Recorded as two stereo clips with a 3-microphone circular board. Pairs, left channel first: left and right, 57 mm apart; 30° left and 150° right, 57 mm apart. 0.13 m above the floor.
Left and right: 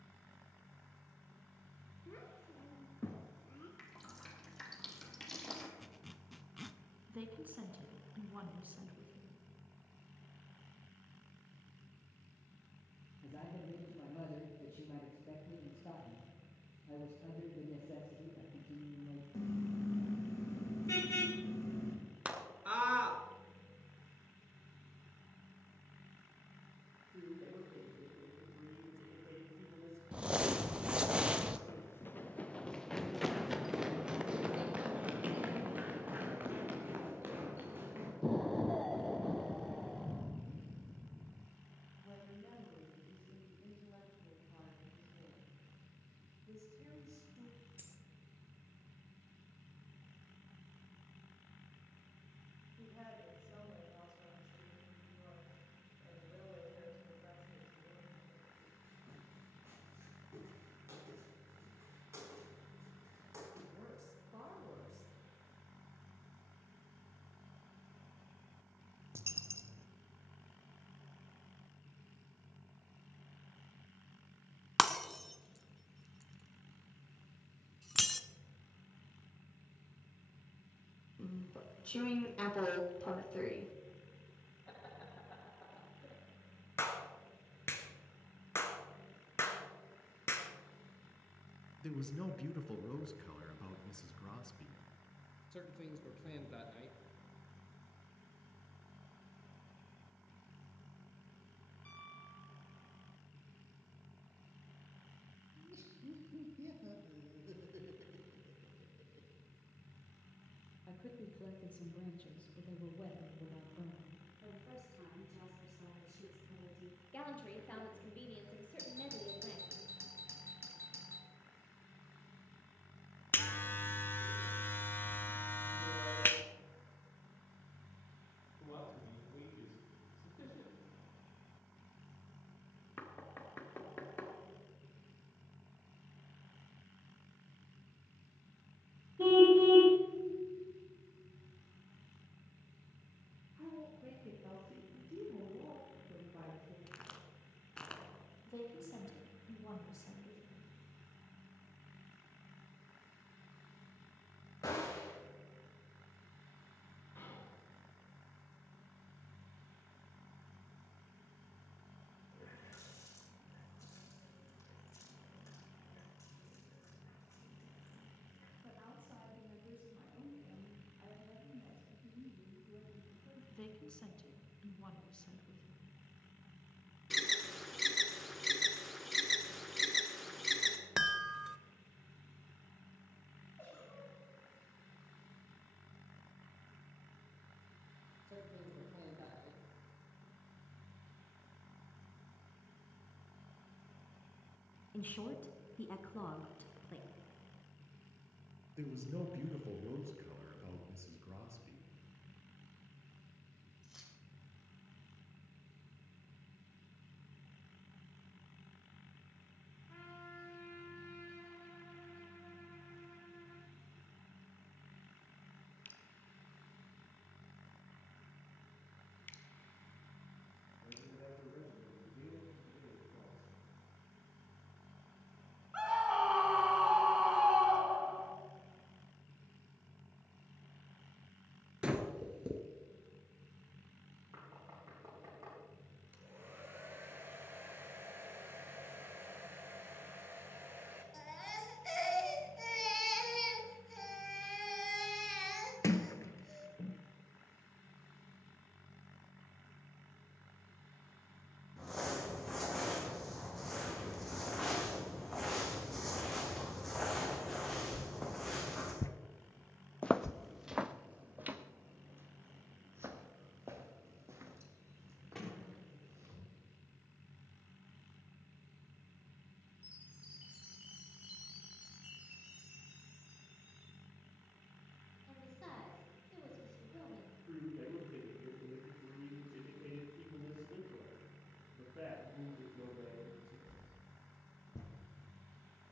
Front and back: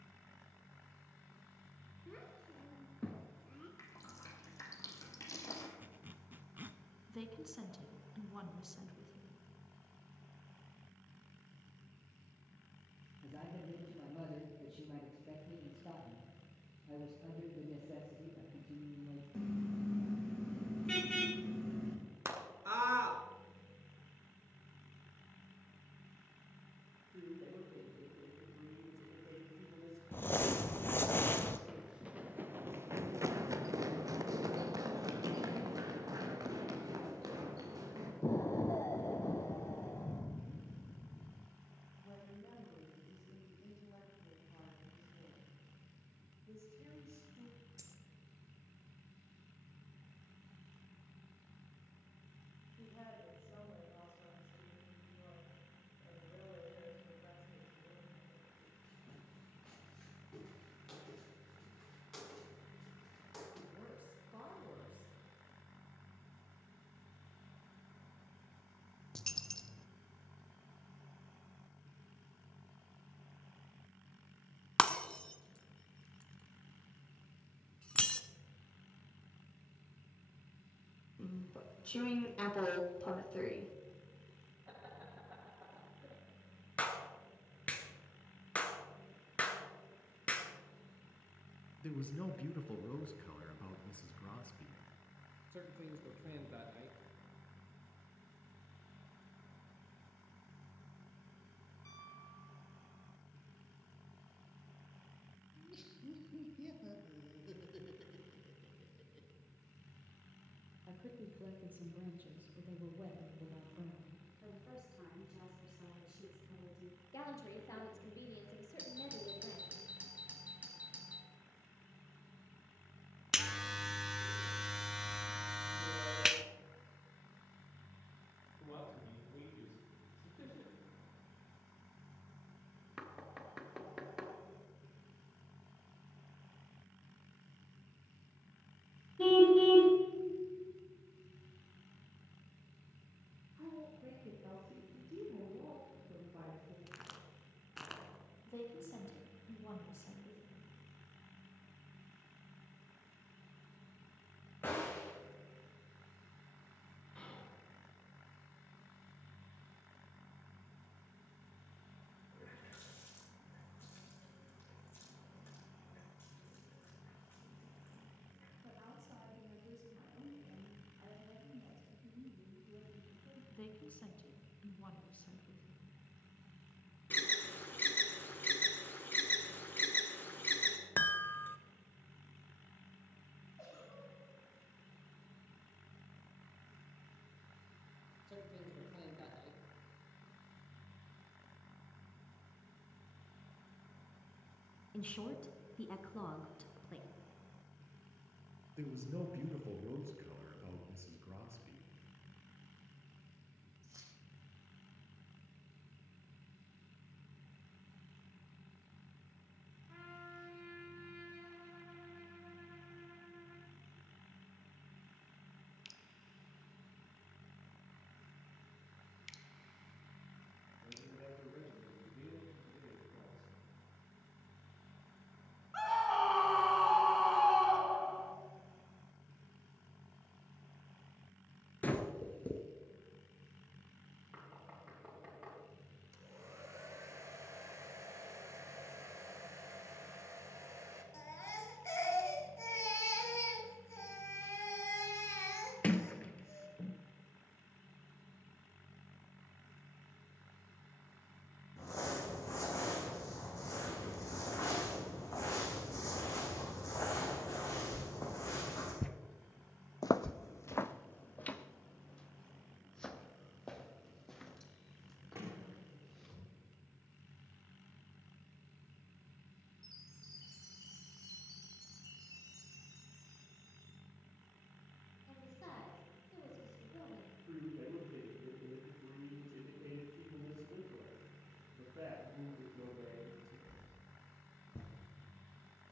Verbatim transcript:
They consented, and one was sent with him. As I had written to my mother that she might expect me in Scotland, I was under the necessity of continuing my... Ah! True, they were capable, they were brave and imitated people as... What remained is in the intellectual part of his head. This very stupid... He had been somewhere else on his journey to New York, and the railway there to Nebraska is more than a day. Worse, far worse. Chewing Apple Part three. There was no beautiful rose color about Missus Grosbeak. Certain things were planned that night. I quickly collected some branches, for they were wet and would not burn. For the first time, Jasper saw his ship's cruelty. Gallantry found its convenience in a certain medley of branches. No. Go out to me in wages. Sufficient. I won't break it, Elsie. Do you know what? Replied Kit. They consented, and one was sent with him. But outside the members of my own family, I have never met a human being who had even heard. They consented, and one was sent with him. Certain things were planned that night. In short, the eclogue took place. There was no beautiful rose color about Missus Grosbeak. Regiment after regiment, brigade after brigade crossed. And besides, it was Mister Rowan. True, they were capable, but in a degree which indicated feebleness of intellect. But that moved no man to...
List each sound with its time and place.
2.1 s a child speaking: 100° left, 1.6 m
3.8 s dripping: 5° left, 2.5 m
5.8 s a zipper: 175° left, 0.6 m
7.1 s a woman speaking: 70° right, 1.7 m
13.2 s a man speaking: 120° left, 3.5 m
19.3 s a car horn: 110° left, 3.5 m
22.2 s a scream: 150° right, 2 m
27.1 s a man speaking: 125° right, 6 m
30.1 s crumpling: 20° right, 1.0 m
31.7 s running footsteps: 130° left, 1.0 m; by 38.1 s 140° right, 3.5 m
38.2 s an explosion: 5° right, 1.2 m
42.0 s a woman speaking: 25° left, 6 m
46.5 s a woman speaking: 115° right, 6.5 m
47.8 s a dropped coin: 145° right, 1.5 m
52.8 s a woman speaking: 15° right, 6.5 m
58.5 s footsteps: 40° right, 8 m; by 63.6 s 60° right, 13 m
63.7 s a woman speaking: 90° right, 3 m
69.2 s a dropped coin: 50° right, 0.6 m
74.8 s breaking glass: 15° left, 0.8 m
81.2 s chewing: 60° left, 0.8 m
84.7 s laughter: 155° left, 6 m
86.8 s a clap: 85° left, 1.7 m
91.8 s a man speaking: 30° left, 1.3 m
95.5 s a man speaking: 170° left, 1.9 m
101.8 s a piano: 35° left, 3 m
105.6 s laughter: 65° right, 2 m
110.9 s a woman speaking: 155° left, 3 m
114.4 s a woman speaking: 70° right, 8.5 m
117.1 s a woman speaking: 30° left, 3 m
118.8 s a doorbell: 95° right, 2 m
123.3 s a buzzer: 130° left, 0.7 m
128.6 s a man speaking: 70° left, 5 m
133.0 s knocking: 130° left, 1.6 m
139.2 s a car horn: 40° right, 3.5 m
143.6 s a woman speaking: 140° right, 3 m
146.9 s a crack: 120° left, 1.5 m
148.5 s a woman speaking: 70° left, 4 m
154.6 s a gunshot: 85° left, 4 m
157.2 s whispering: 90° left, 1.9 m
162.3 s a running tap: 80° left, 6 m
168.6 s a woman speaking: 145° right, 7 m
173.5 s a woman speaking: 45° left, 1.4 m
177.1 s an alarm: 5° left, 1.7 m
181.0 s a chime: 10° right, 0.6 m
183.6 s a giggle: 35° left, 6 m
188.3 s a man speaking: 65° right, 4 m
194.9 s a woman speaking: 75° left, 1.5 m
198.7 s a man speaking: 115° right, 2.5 m
203.8 s keys jangling: 170° right, 4 m
209.9 s a trumpet: 145° left, 4.5 m
215.8 s dripping: 120° left, 0.8 m
220.8 s a man speaking: 110° left, 7 m
225.7 s a scream: 55° right, 1.5 m
231.8 s breathing: 25° right, 1.3 m
234.3 s knocking: 80° right, 8.5 m
236.1 s a hair dryer: 135° right, 1.9 m
241.1 s a baby crying: 5° left, 2 m
245.8 s a sliding door: 95° left, 0.8 m
251.8 s crumpling: 5° left, 4 m
257.9 s a whoosh: 105° left, 0.5 m
260.0 s footsteps: 25° left, 0.5 m; by 266.4 s 55° right, 3.5 m
265.4 s a sliding door: 175° left, 6.5 m
269.8 s a chime: 155° right, 2.5 m
275.3 s a woman speaking: 15° left, 5 m
277.5 s a man speaking: 150° right, 5 m
283.7 s a whoosh: 75° left, 2.5 m